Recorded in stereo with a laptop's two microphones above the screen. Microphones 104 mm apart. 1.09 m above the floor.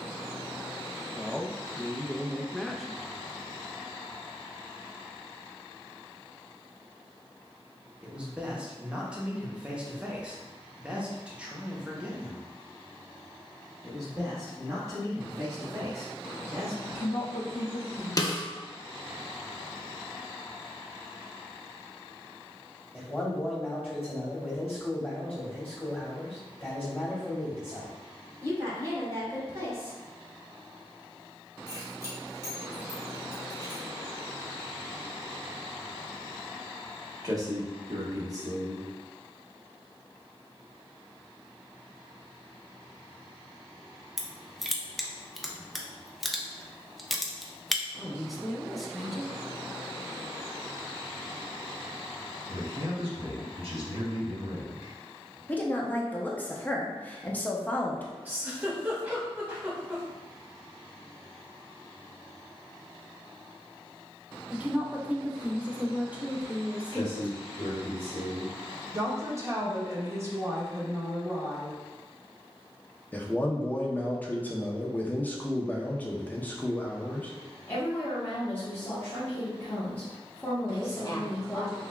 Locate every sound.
1.1 s a man speaking: centre (ahead or behind), 0.5 m
8.0 s a man speaking: 10° right (ahead or behind), 0.7 m
13.8 s a man speaking: 30° right (ahead or behind), 1.9 m
16.8 s a woman speaking: 85° left, 1.1 m
18.2 s a snare drum: 35° left (ahead or behind), 0.8 m
22.9 s a man speaking: 20° left (ahead or behind), 1.8 m
28.4 s a woman speaking: 35° right (ahead or behind), 1.9 m
31.7 s keys jangling: 40° right (ahead or behind), 2.0 m
37.2 s a man speaking: 35° right (ahead or behind), 1.2 m
44.2 s crushing: centre (ahead or behind), 0.6 m
48.0 s a man speaking: centre (ahead or behind), 0.8 m
52.5 s a man speaking: 60° right (ahead or behind), 1.5 m
55.5 s a woman speaking: 15° left (ahead or behind), 0.5 m
58.2 s a giggle: 15° right (ahead or behind), 1.3 m
64.5 s a woman speaking: 15° right (ahead or behind), 0.9 m
66.9 s a man speaking: 50° left (ahead or behind), 1.6 m
68.9 s a woman speaking: 30° right (ahead or behind), 1.5 m
73.1 s a man speaking: 15° left (ahead or behind), 0.6 m
77.7 s a woman speaking: 20° left (ahead or behind), 0.8 m
80.7 s a woman speaking: 35° left (ahead or behind), 0.8 m